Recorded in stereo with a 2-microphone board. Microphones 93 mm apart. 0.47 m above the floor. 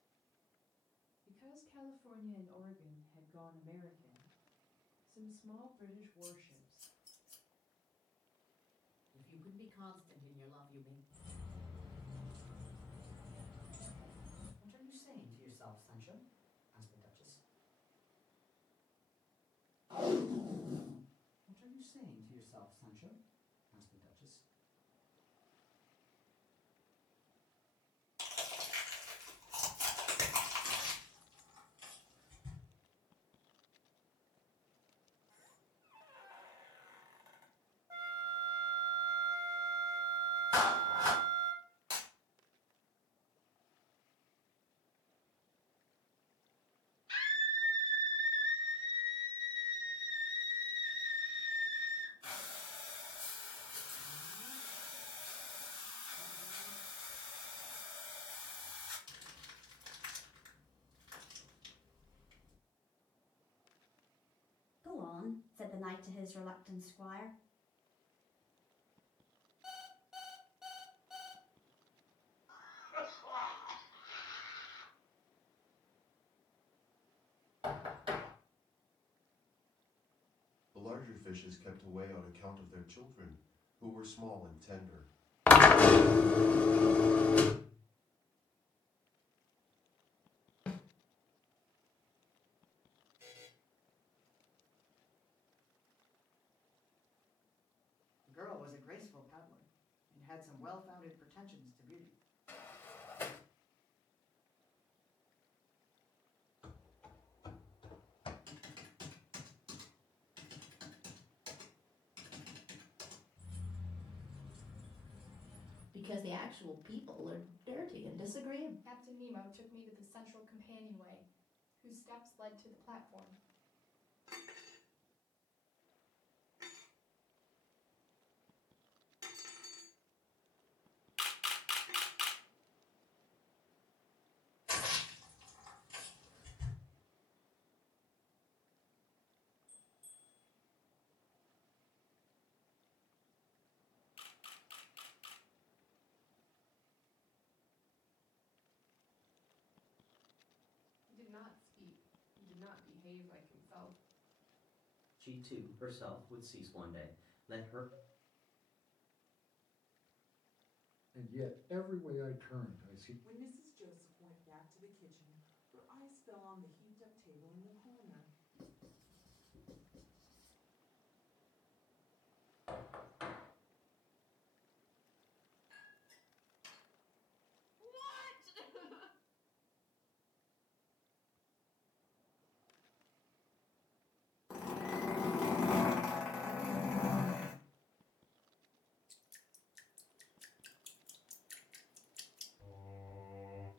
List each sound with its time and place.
1.3 s a woman speaking: 10° left (ahead or behind), 1.3 m; by 6.9 s 65° right (ahead or behind), 3 m
6.2 s scissors: 70° right (ahead or behind), 3 m
9.1 s a woman speaking: 50° right (ahead or behind), 2 m
11.1 s keys jangling: 60° right (ahead or behind), 1.7 m
14.6 s a man speaking: 25° right (ahead or behind), 1.8 m
19.9 s tape being pulled: 60° right (ahead or behind), 1.1 m
21.5 s a man speaking: 35° right (ahead or behind), 2.5 m
28.2 s crushing: 40° right (ahead or behind), 1.2 m
30.6 s a splash: 65° right (ahead or behind), 1.5 m
35.3 s a squeak: 45° right (ahead or behind), 0.7 m
37.9 s a flute: 35° right (ahead or behind), 0.7 m
40.5 s a clap: 45° right (ahead or behind), 1.7 m
41.9 s breaking glass: 60° right (ahead or behind), 1.6 m
47.1 s a scream: 60° right (ahead or behind), 2.5 m
52.2 s breathing: 75° right (ahead or behind), 2.5 m
59.1 s crumpling: 60° right (ahead or behind), 2.5 m
64.8 s a woman speaking: 15° right (ahead or behind), 1.9 m
69.6 s an alarm clock: 5° right (ahead or behind), 0.5 m
72.5 s a cough: 45° left (ahead or behind), 1.4 m
77.6 s knocking: 75° right (ahead or behind), 2.5 m
80.7 s a man speaking: 60° right (ahead or behind), 2.5 m
85.5 s a drill: 15° left (ahead or behind), 0.5 m
90.7 s a snare drum: 15° left (ahead or behind), 0.5 m
93.2 s a buzzer: 25° right (ahead or behind), 0.8 m
98.3 s a man speaking: 10° left (ahead or behind), 1.2 m
102.5 s a sliding door: 25° left (ahead or behind), 0.5 m
106.6 s running footsteps: 15° right (ahead or behind), 0.7 m; by 108.4 s 70° left (ahead or behind), 1.2 m
108.5 s typing on a keyboard: 60° right (ahead or behind), 1.6 m
113.4 s keys jangling: 80° right, 2.5 m
115.9 s a woman speaking: 55° right (ahead or behind), 1.5 m
118.8 s a woman speaking: 35° right (ahead or behind), 1.6 m
124.3 s cutlery clinking: 40° right (ahead or behind), 0.7 m
131.2 s a camera shutter: centre (ahead or behind), 0.6 m
134.7 s a splash: 70° right (ahead or behind), 3 m
139.7 s a bell: 75° right (ahead or behind), 2.5 m
144.2 s a camera shutter: 80° left, 0.5 m
151.1 s a woman speaking: 60° right (ahead or behind), 2.5 m
155.2 s a man speaking: 45° right (ahead or behind), 1.0 m
157.9 s a cowbell: 75° right (ahead or behind), 0.7 m
161.1 s a man speaking: 50° right (ahead or behind), 1.7 m
163.2 s a woman speaking: 30° right (ahead or behind), 1.3 m
168.5 s writing: 45° right (ahead or behind), 1.9 m
172.7 s knocking: centre (ahead or behind), 1.6 m
175.7 s a clink: 70° right (ahead or behind), 2 m
177.8 s laughter: 5° right (ahead or behind), 0.9 m
184.5 s a zipper: 10° right (ahead or behind), 1.2 m
189.1 s dripping: 5° right (ahead or behind), 0.6 m
192.6 s singing: 80° right, 2.5 m